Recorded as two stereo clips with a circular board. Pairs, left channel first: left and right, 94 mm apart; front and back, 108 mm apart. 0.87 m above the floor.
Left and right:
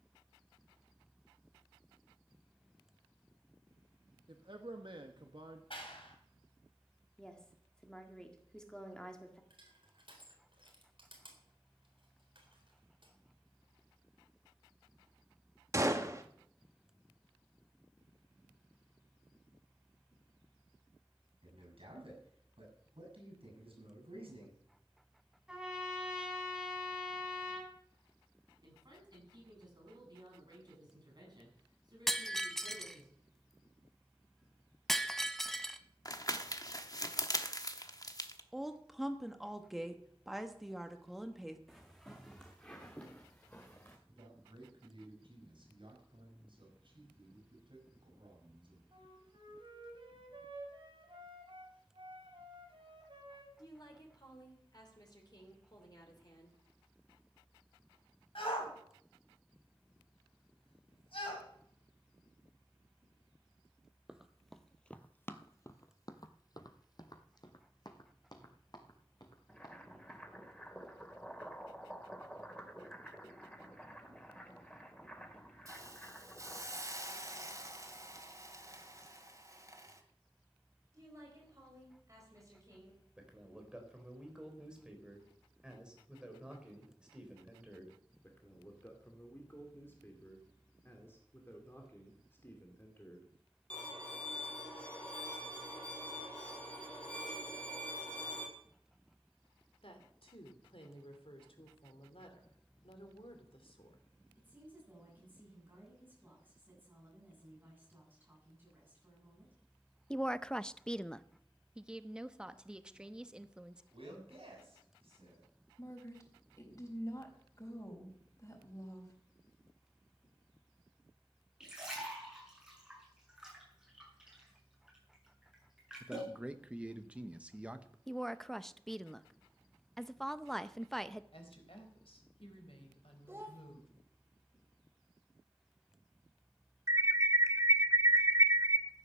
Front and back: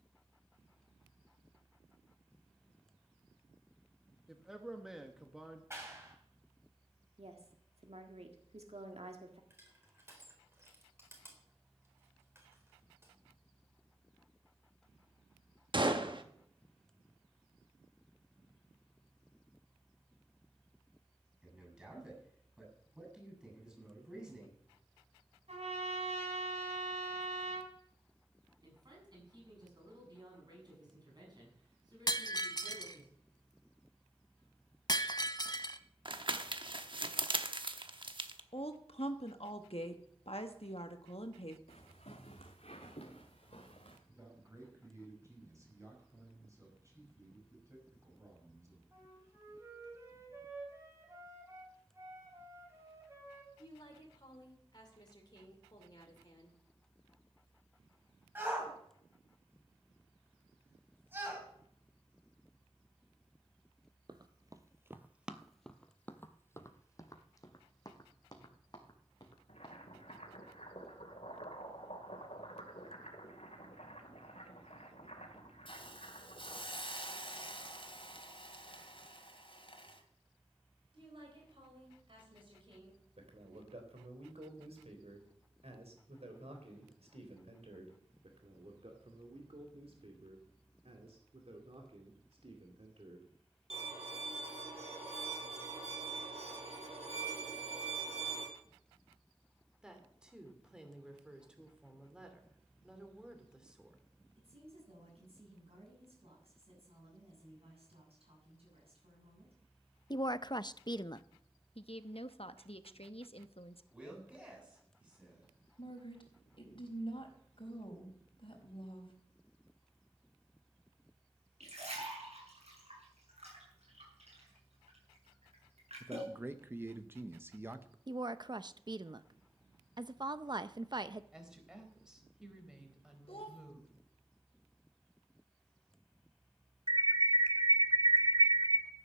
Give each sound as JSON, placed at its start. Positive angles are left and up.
{"t": 4.3, "sound": "a man speaking", "azimuth_deg": -95, "distance_m": 1.3}
{"t": 5.7, "sound": "a clap", "azimuth_deg": 115, "distance_m": 3.5}
{"t": 7.2, "sound": "a woman speaking", "azimuth_deg": 170, "distance_m": 1.8}
{"t": 9.5, "sound": "crushing", "azimuth_deg": -115, "distance_m": 4.0}
{"t": 15.7, "sound": "a gunshot", "azimuth_deg": -145, "distance_m": 1.2}
{"t": 21.4, "sound": "a man speaking", "azimuth_deg": -100, "distance_m": 8.0}
{"t": 25.5, "sound": "a trumpet", "azimuth_deg": -170, "distance_m": 4.0}
{"t": 28.6, "sound": "a man speaking", "azimuth_deg": -130, "distance_m": 7.0}
{"t": 32.1, "sound": "breaking glass", "azimuth_deg": 5, "distance_m": 0.9}
{"t": 36.0, "sound": "crumpling", "azimuth_deg": 140, "distance_m": 1.1}
{"t": 38.5, "sound": "a woman speaking", "azimuth_deg": 0, "distance_m": 1.2}
{"t": 41.7, "sound": "footsteps", "azimuth_deg": 5, "distance_m": 3.0}
{"t": 44.1, "sound": "a man speaking", "azimuth_deg": -120, "distance_m": 5.0}
{"t": 48.9, "sound": "a flute", "azimuth_deg": -115, "distance_m": 4.5}
{"t": 53.6, "sound": "a woman speaking", "azimuth_deg": 50, "distance_m": 3.0}
{"t": 58.4, "sound": "a shout", "azimuth_deg": 110, "distance_m": 5.0}
{"t": 64.1, "sound": "running footsteps", "azimuth_deg": -170, "distance_m": 1.1}
{"t": 69.5, "sound": "boiling", "azimuth_deg": 15, "distance_m": 2.5}
{"t": 75.7, "sound": "a hiss", "azimuth_deg": -35, "distance_m": 2.0}
{"t": 80.9, "sound": "a woman speaking", "azimuth_deg": -145, "distance_m": 5.5}
{"t": 83.2, "sound": "a man speaking", "azimuth_deg": -170, "distance_m": 4.0}
{"t": 88.2, "sound": "a man speaking", "azimuth_deg": 155, "distance_m": 2.5}
{"t": 93.7, "sound": "a violin", "azimuth_deg": 170, "distance_m": 6.0}
{"t": 99.8, "sound": "a woman speaking", "azimuth_deg": 100, "distance_m": 3.0}
{"t": 104.3, "sound": "a woman speaking", "azimuth_deg": -160, "distance_m": 9.0}
{"t": 110.1, "sound": "a woman speaking", "azimuth_deg": 15, "distance_m": 0.5}
{"t": 111.8, "sound": "a woman speaking", "azimuth_deg": -10, "distance_m": 1.0}
{"t": 113.9, "sound": "a man speaking", "azimuth_deg": -105, "distance_m": 8.5}
{"t": 115.8, "sound": "a woman speaking", "azimuth_deg": 35, "distance_m": 4.0}
{"t": 121.6, "sound": "a splash", "azimuth_deg": -170, "distance_m": 7.0}
{"t": 126.0, "sound": "a man speaking", "azimuth_deg": -145, "distance_m": 0.9}
{"t": 128.1, "sound": "a woman speaking", "azimuth_deg": 175, "distance_m": 0.6}
{"t": 131.3, "sound": "a woman speaking", "azimuth_deg": 95, "distance_m": 3.5}
{"t": 133.3, "sound": "a child speaking", "azimuth_deg": -25, "distance_m": 2.5}
{"t": 136.9, "sound": "an alarm", "azimuth_deg": -140, "distance_m": 2.0}